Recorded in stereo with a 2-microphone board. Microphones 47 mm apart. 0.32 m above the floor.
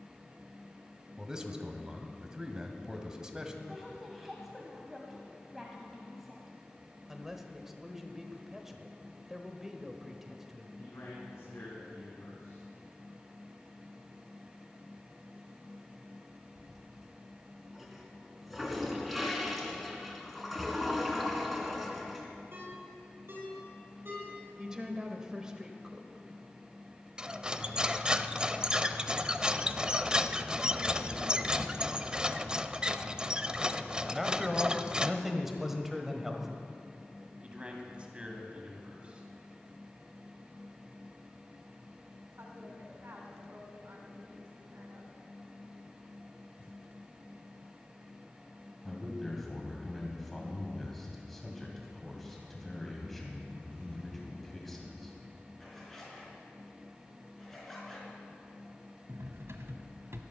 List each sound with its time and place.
1.2 s a man speaking: 15° right (ahead or behind), 1.7 m
3.7 s a woman speaking: centre (ahead or behind), 1.6 m
7.1 s a man speaking: 10° right (ahead or behind), 1.3 m
10.8 s a man speaking: 60° left (ahead or behind), 3.5 m
16.6 s a toilet flushing: centre (ahead or behind), 2.5 m
22.5 s a ringtone: 50° right (ahead or behind), 7 m
24.6 s a woman speaking: 15° right (ahead or behind), 1.5 m
27.2 s cutlery clinking: 20° right (ahead or behind), 0.5 m
34.1 s a man speaking: 10° right (ahead or behind), 1.3 m
37.4 s a man speaking: 25° right (ahead or behind), 2.5 m
42.4 s a woman speaking: 50° right (ahead or behind), 2.5 m
48.8 s a man speaking: 5° left (ahead or behind), 2.5 m
55.6 s a zipper: 5° left (ahead or behind), 4.5 m
59.1 s cutlery clinking: 65° right (ahead or behind), 1.2 m